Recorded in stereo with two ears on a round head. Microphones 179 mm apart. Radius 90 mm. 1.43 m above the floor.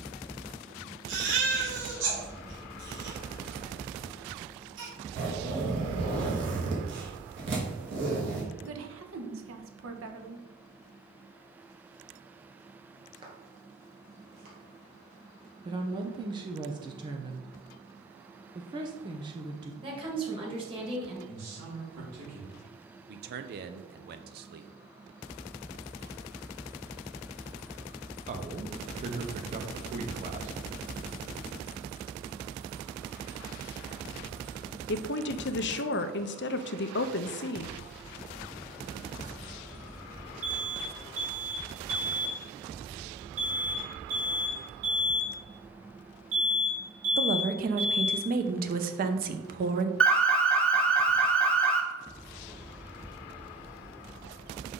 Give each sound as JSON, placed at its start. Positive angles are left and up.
{"t": 1.1, "sound": "a baby crying", "side_deg": -65, "distance_m": 2.0}
{"t": 5.2, "sound": "a zipper", "side_deg": -60, "distance_m": 2.0}
{"t": 8.6, "sound": "a woman speaking", "side_deg": -70, "distance_m": 1.0}
{"t": 13.1, "sound": "footsteps", "side_deg": -25, "distance_m": 1.6}
{"t": 15.7, "sound": "a woman speaking", "side_deg": -20, "distance_m": 0.7}
{"t": 19.8, "sound": "a woman speaking", "side_deg": -25, "distance_m": 1.8}
{"t": 21.3, "sound": "a man speaking", "side_deg": -80, "distance_m": 3.0}
{"t": 23.1, "sound": "a man speaking", "side_deg": -50, "distance_m": 0.7}
{"t": 28.3, "sound": "a man speaking", "side_deg": -35, "distance_m": 0.7}
{"t": 34.9, "sound": "a woman speaking", "side_deg": 60, "distance_m": 0.5}
{"t": 40.4, "sound": "an alarm", "side_deg": -75, "distance_m": 2.5}
{"t": 47.2, "sound": "a woman speaking", "side_deg": -45, "distance_m": 0.7}
{"t": 50.0, "sound": "an alarm", "side_deg": 5, "distance_m": 1.0}